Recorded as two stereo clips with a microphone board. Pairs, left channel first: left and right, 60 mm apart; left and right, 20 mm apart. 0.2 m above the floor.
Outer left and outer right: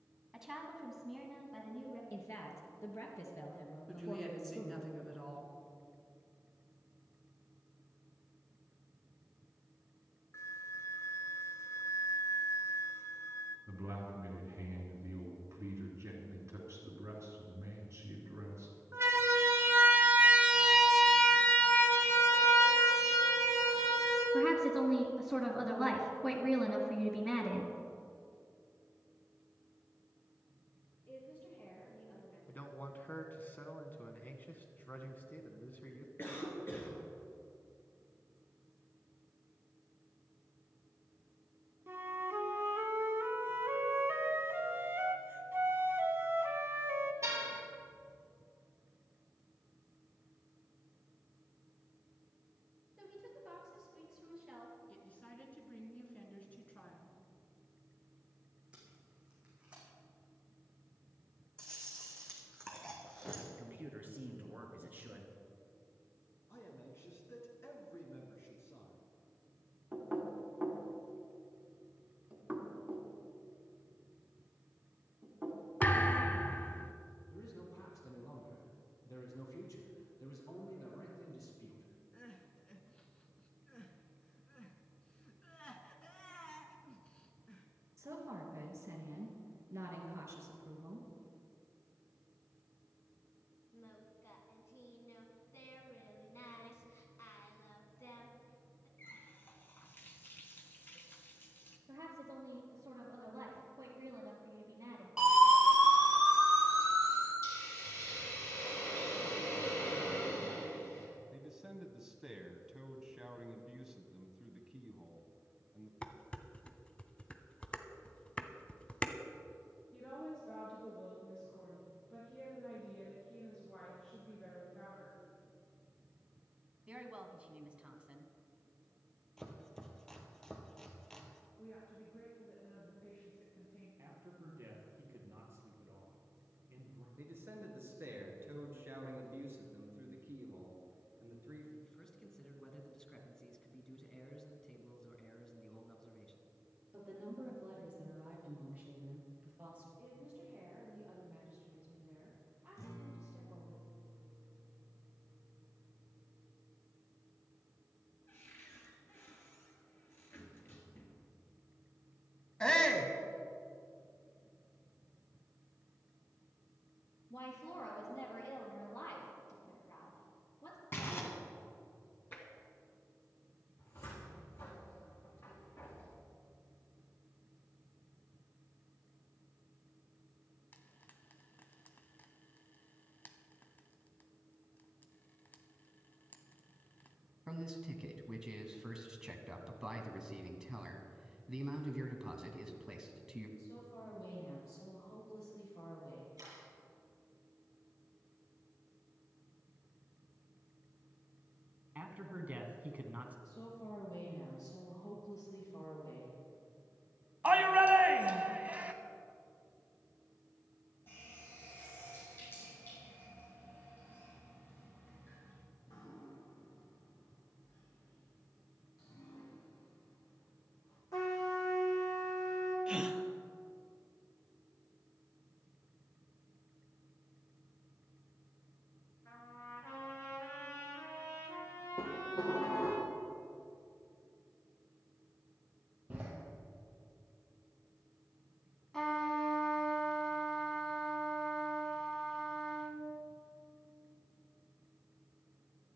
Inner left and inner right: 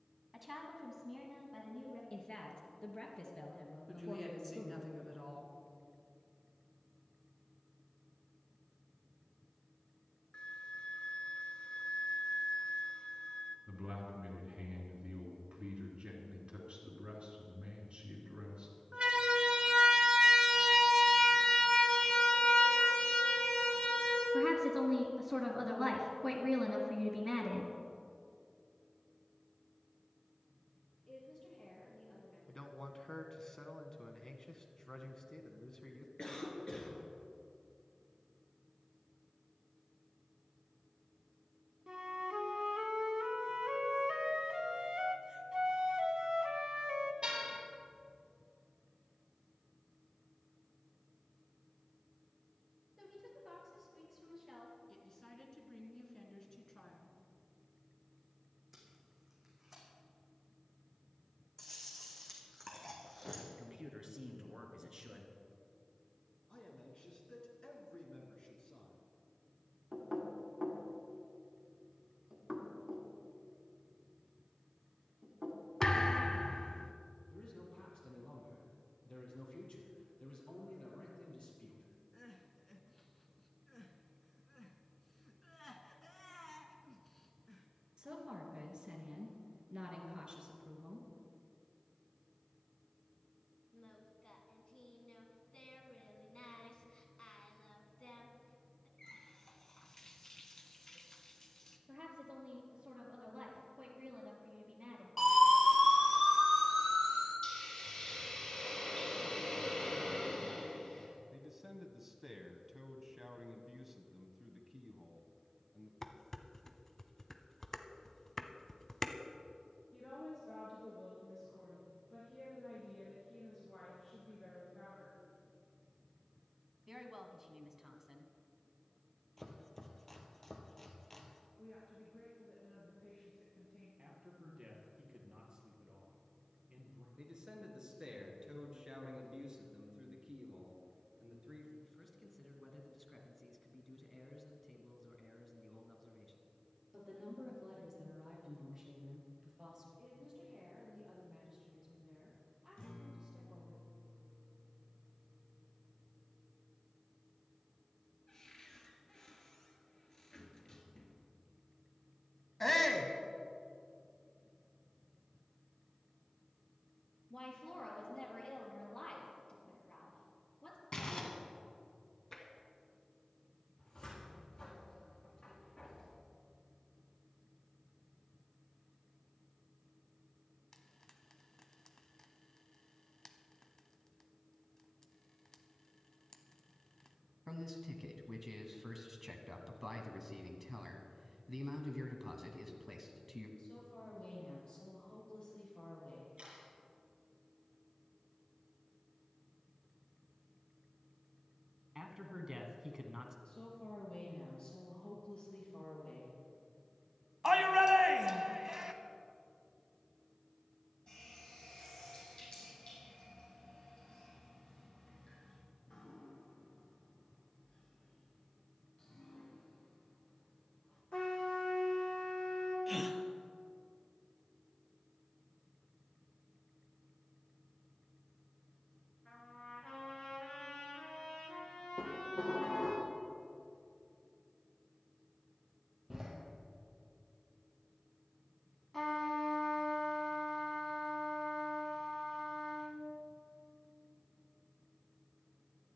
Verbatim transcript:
A travel from Smyrna by the New Road. In fact, the breakfast bell had rung But before he Juliet had seen nothing of it all. The black-veiled hand of the old pleader gently touched the breast of the man she addressed. Perhaps it's only a sort of other life, quite real enough for you to be mad in. Is Mister Hare and the other men... We don't want her to settle into an anxious, drudging state and lose her youth. So he took a box of squeaks from a shelf. It decided to bring the offenders to trial. The computer seemed to work as it should. I am anxious that every member should sign. There is no past any longer. There is no future. There is only the writ in dispute. So far good, said Anne, nodding cautious approval. Mocha and Tino, they're really nice. I love them. Perhaps it's only a sort of other life, quite real enough for you to be mad in. They descended the stair, Toad shouting abuse at them through the keyhole, and the... He'd always bowed to the will of Miss Corny, but he had an idea that he and his wife should be better without her. Very well, continued Miss Thompson. We ought to be grateful that none of the patients it contained... After her death, he could not sleep at all. In they descended the stair, Toad shouting abuse at them through the keyhole, and the three first considered whether the discrepancies could be due to errors in the tables or errors in the old observation. But the number of letters that arrived in Monkshaven, the foster... Is Mister Hare and the other magistrates-men there? Ask them to step forward. Hey! Why, Flora was never ill in her life, declared Ralph. What's the problem? From this ticket, which is first checked up by the receiving teller, the amount of your deposit is placed to your... So far away now, so hopelessly far away. After her death, he could not... So far away now, so hopelessly far away. Are you ready?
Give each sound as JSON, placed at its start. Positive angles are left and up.
{"t": 0.3, "sound": "a woman speaking", "side_deg": -10, "distance_m": 1.5}
{"t": 2.1, "sound": "a woman speaking", "side_deg": 55, "distance_m": 2.5}
{"t": 3.9, "sound": "a woman speaking", "side_deg": 5, "distance_m": 2.5}
{"t": 10.3, "sound": "a flute", "side_deg": 50, "distance_m": 0.7}
{"t": 13.7, "sound": "a man speaking", "side_deg": -55, "distance_m": 3.0}
{"t": 18.9, "sound": "a siren", "side_deg": -55, "distance_m": 2.0}
{"t": 24.3, "sound": "a woman speaking", "side_deg": 10, "distance_m": 1.6}
{"t": 31.1, "sound": "a woman speaking", "side_deg": 30, "distance_m": 5.0}
{"t": 32.5, "sound": "a man speaking", "side_deg": 30, "distance_m": 1.4}
{"t": 36.2, "sound": "a cough", "side_deg": 40, "distance_m": 3.0}
{"t": 41.9, "sound": "a flute", "side_deg": -40, "distance_m": 0.9}
{"t": 47.2, "sound": "a car horn", "side_deg": -55, "distance_m": 3.0}
{"t": 53.0, "sound": "a woman speaking", "side_deg": -10, "distance_m": 4.5}
{"t": 54.9, "sound": "a woman speaking", "side_deg": 25, "distance_m": 2.5}
{"t": 58.7, "sound": "tape being pulled", "side_deg": -20, "distance_m": 4.0}
{"t": 61.6, "sound": "chewing", "side_deg": 10, "distance_m": 2.5}
{"t": 63.5, "sound": "a man speaking", "side_deg": -30, "distance_m": 2.5}
{"t": 66.5, "sound": "a man speaking", "side_deg": 50, "distance_m": 2.5}
{"t": 69.9, "sound": "knocking", "side_deg": -25, "distance_m": 1.7}
{"t": 75.8, "sound": "a thud", "side_deg": 30, "distance_m": 0.7}
{"t": 77.3, "sound": "a man speaking", "side_deg": 65, "distance_m": 5.0}
{"t": 82.1, "sound": "crying", "side_deg": 20, "distance_m": 1.4}
{"t": 88.0, "sound": "a woman speaking", "side_deg": -50, "distance_m": 3.0}
{"t": 93.7, "sound": "singing", "side_deg": 50, "distance_m": 1.6}
{"t": 99.0, "sound": "a running tap", "side_deg": 35, "distance_m": 1.2}
{"t": 101.9, "sound": "a woman speaking", "side_deg": -60, "distance_m": 4.0}
{"t": 105.2, "sound": "a siren", "side_deg": -10, "distance_m": 6.0}
{"t": 107.4, "sound": "a hiss", "side_deg": 65, "distance_m": 5.5}
{"t": 111.3, "sound": "a man speaking", "side_deg": -5, "distance_m": 1.0}
{"t": 116.0, "sound": "dishes clattering", "side_deg": 20, "distance_m": 0.7}
{"t": 119.9, "sound": "a woman speaking", "side_deg": 10, "distance_m": 3.0}
{"t": 126.9, "sound": "a woman speaking", "side_deg": -20, "distance_m": 1.5}
{"t": 129.4, "sound": "chopping", "side_deg": 10, "distance_m": 1.6}
{"t": 131.6, "sound": "a woman speaking", "side_deg": 30, "distance_m": 3.0}
{"t": 134.0, "sound": "a man speaking", "side_deg": -45, "distance_m": 3.5}
{"t": 137.2, "sound": "a man speaking", "side_deg": -40, "distance_m": 3.0}
{"t": 141.8, "sound": "a man speaking", "side_deg": 10, "distance_m": 2.0}
{"t": 146.9, "sound": "a woman speaking", "side_deg": -25, "distance_m": 5.0}
{"t": 150.0, "sound": "a woman speaking", "side_deg": -25, "distance_m": 6.0}
{"t": 152.8, "sound": "a guitar", "side_deg": 65, "distance_m": 2.0}
{"t": 158.3, "sound": "a cupboard door", "side_deg": 45, "distance_m": 2.5}
{"t": 162.6, "sound": "a shout", "side_deg": 15, "distance_m": 1.1}
{"t": 167.3, "sound": "a woman speaking", "side_deg": 60, "distance_m": 4.0}
{"t": 170.9, "sound": "crumpling", "side_deg": 40, "distance_m": 2.0}
{"t": 172.3, "sound": "tapping", "side_deg": 35, "distance_m": 2.0}
{"t": 173.8, "sound": "a cupboard door", "side_deg": 65, "distance_m": 5.0}
{"t": 180.7, "sound": "frying", "side_deg": 30, "distance_m": 0.8}
{"t": 187.5, "sound": "a man speaking", "side_deg": -10, "distance_m": 1.4}
{"t": 193.6, "sound": "a woman speaking", "side_deg": 80, "distance_m": 6.0}
{"t": 196.4, "sound": "a camera shutter", "side_deg": -75, "distance_m": 5.0}
{"t": 201.9, "sound": "a man speaking", "side_deg": -30, "distance_m": 1.5}
{"t": 203.4, "sound": "a woman speaking", "side_deg": 65, "distance_m": 4.0}
{"t": 207.4, "sound": "a shout", "side_deg": -25, "distance_m": 1.1}
{"t": 211.1, "sound": "a running tap", "side_deg": 40, "distance_m": 5.5}
{"t": 215.7, "sound": "dripping", "side_deg": 85, "distance_m": 4.0}
{"t": 221.1, "sound": "a trumpet", "side_deg": 80, "distance_m": 3.5}
{"t": 222.9, "sound": "a gasp", "side_deg": -15, "distance_m": 0.9}
{"t": 229.2, "sound": "a trumpet", "side_deg": 50, "distance_m": 3.5}
{"t": 232.0, "sound": "dishes clattering", "side_deg": 75, "distance_m": 3.5}
{"t": 236.1, "sound": "a door slam", "side_deg": -25, "distance_m": 3.5}
{"t": 238.9, "sound": "a trumpet", "side_deg": 10, "distance_m": 1.5}